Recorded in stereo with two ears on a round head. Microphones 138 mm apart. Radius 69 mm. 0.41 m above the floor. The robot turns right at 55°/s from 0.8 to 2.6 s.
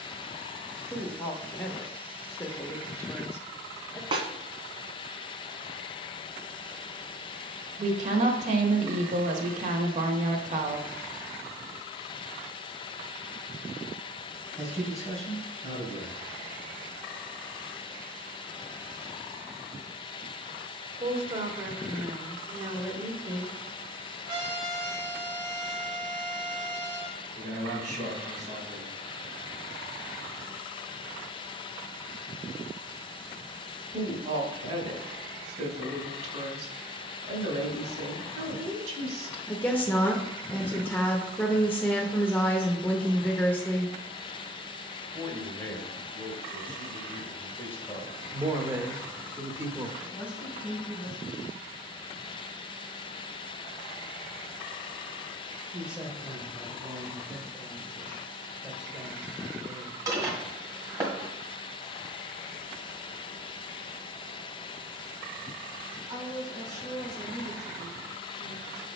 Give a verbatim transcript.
Please help never show your concerns. We cannot tame an eagle as we can a barnyard fowl. S two discussion? Not aware. Full stop recommends. Now what do you think? We're going to run short on this already. Please all candidate. Stood for your concerns. And the ladies say, how ancient. I guess not, answered Tad, rubbing the sand from his eyes and blinking vigorously. Forty men voted for super leader in face card. More land for the people. What's the people must be? He sat down about going to get the That's done. I was as sure as I needed to be.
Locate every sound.
0.9 s a woman speaking: 5° left (ahead or behind), 0.8 m; by 4.0 s 20° left (ahead or behind), 0.8 m
4.1 s a snare drum: 35° right (ahead or behind), 1.2 m
7.8 s a woman speaking: 50° right (ahead or behind), 1.2 m
14.6 s a man speaking: centre (ahead or behind), 2.5 m
21.0 s a woman speaking: 35° right (ahead or behind), 1.6 m
24.3 s a trumpet: 35° right (ahead or behind), 3 m
27.4 s a man speaking: 20° left (ahead or behind), 3.5 m
33.9 s a woman speaking: 40° right (ahead or behind), 1.8 m
39.5 s a woman speaking: 10° left (ahead or behind), 0.9 m
45.1 s a man speaking: 10° left (ahead or behind), 1.8 m
48.3 s a man speaking: 20° right (ahead or behind), 1.0 m
50.0 s a woman speaking: 10° right (ahead or behind), 3 m
55.7 s a man speaking: 10° right (ahead or behind), 1.2 m
60.1 s dishes clattering: 20° right (ahead or behind), 1.7 m
66.1 s a woman speaking: 20° right (ahead or behind), 3.5 m